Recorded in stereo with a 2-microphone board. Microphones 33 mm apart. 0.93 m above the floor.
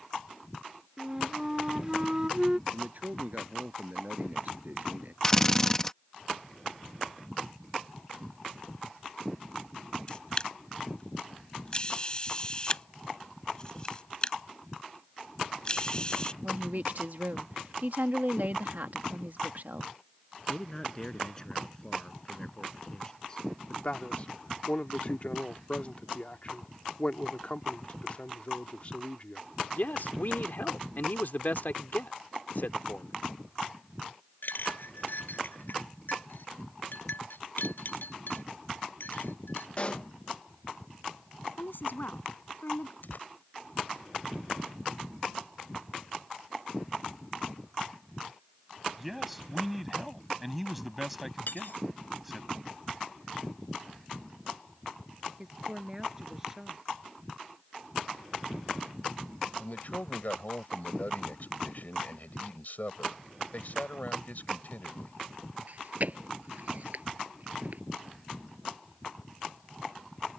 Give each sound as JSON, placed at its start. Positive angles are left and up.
{"t": 1.0, "sound": "a flute", "side_deg": -25}
{"t": 2.7, "sound": "a man speaking", "side_deg": -55}
{"t": 5.2, "sound": "a drill", "side_deg": 20}
{"t": 10.1, "sound": "a camera shutter", "side_deg": 30}
{"t": 16.4, "sound": "a woman speaking", "side_deg": -65}
{"t": 20.5, "sound": "a man speaking", "side_deg": 20}
{"t": 23.8, "sound": "a man speaking", "side_deg": 40}
{"t": 29.7, "sound": "a man speaking", "side_deg": 70}
{"t": 34.4, "sound": "a clink", "side_deg": 85}
{"t": 39.8, "sound": "a pop", "side_deg": 35}
{"t": 41.6, "sound": "a woman speaking", "side_deg": 80}
{"t": 43.0, "sound": "tearing paper", "side_deg": 70}
{"t": 49.0, "sound": "a man speaking", "side_deg": -5}
{"t": 51.5, "sound": "cutlery clinking", "side_deg": 70}
{"t": 55.4, "sound": "a woman speaking", "side_deg": -15}
{"t": 59.6, "sound": "a man speaking", "side_deg": 55}
{"t": 65.7, "sound": "chewing", "side_deg": -55}